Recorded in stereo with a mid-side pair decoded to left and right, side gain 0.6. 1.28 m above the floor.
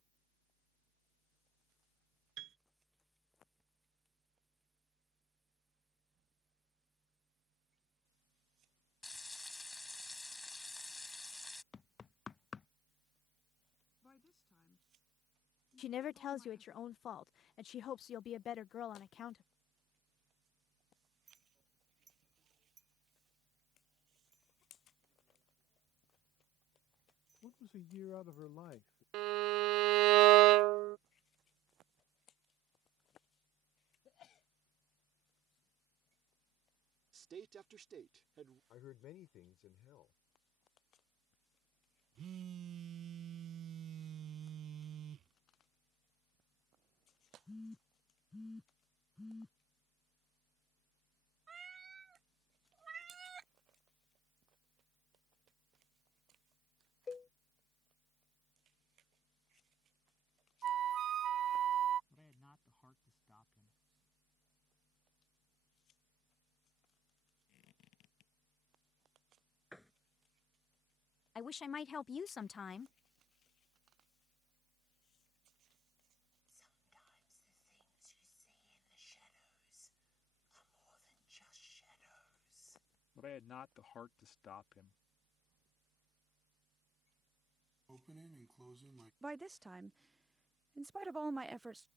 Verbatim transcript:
She never tells you it's your own fault, and she hopes you'll be a better girl on account of it. What was a year out of her life? State after state had... I heard many things in hell. But I had not the heart to stop him. I wish I might help you sometime. But I had not the heart to stop him. Opening and closing like... By this time, in spite of all my efforts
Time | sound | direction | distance
2.4 | a piano | 60° right | ?
9.0 | frying | 15° left | ?
11.7 | knocking | 35° left | ?
14.0 | a woman speaking | 25° left | ?
15.8 | a woman speaking | 50° left | ?
21.3 | a clink | 25° right | ?
27.4 | a man speaking | 60° left | ?
29.1 | a violin | 65° right | ?
34.0 | a sneeze | 55° left | ?
37.1 | a man speaking | 40° right | ?
38.7 | a man speaking | 60° left | ?
42.1 | a phone buzzing | 50° right | ?
47.5 | a phone buzzing | 15° left | ?
51.5 | a cat meowing | 30° right | ?
57.1 | a cowbell | 30° left | ?
60.6 | a flute | 45° right | ?
62.1 | a man speaking | 10° left | ?
67.5 | a squeak | 65° left | ?
69.7 | a door slam | 5° left | ?
71.3 | a woman speaking | 35° left | ?
76.5 | whispering | 10° left | ?
83.2 | a man speaking | 45° left | ?
87.9 | keys jangling | 10° right | ?
89.2 | a woman speaking | 10° right | ?